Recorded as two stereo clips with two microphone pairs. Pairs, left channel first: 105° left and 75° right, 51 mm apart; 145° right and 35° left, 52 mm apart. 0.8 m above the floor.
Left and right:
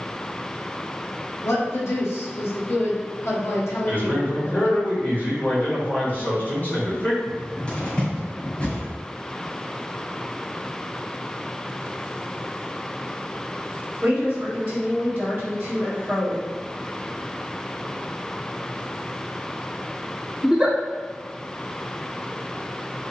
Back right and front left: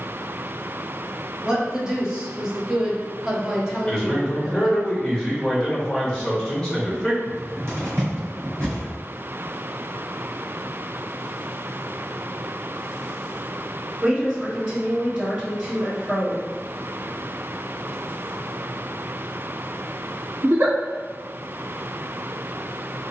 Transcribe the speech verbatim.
What the deuce is the good of vitality? It has been comparatively easy to identify the substance and to fix Waiters were continually darting to and fro.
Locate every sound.
1.4 s a woman speaking: 110° left, 1.1 m
3.9 s a man speaking: 140° left, 1.2 m
7.3 s a cupboard door: 50° left, 1.9 m
14.0 s a woman speaking: 25° right, 1.3 m
20.4 s a giggle: 5° left, 0.9 m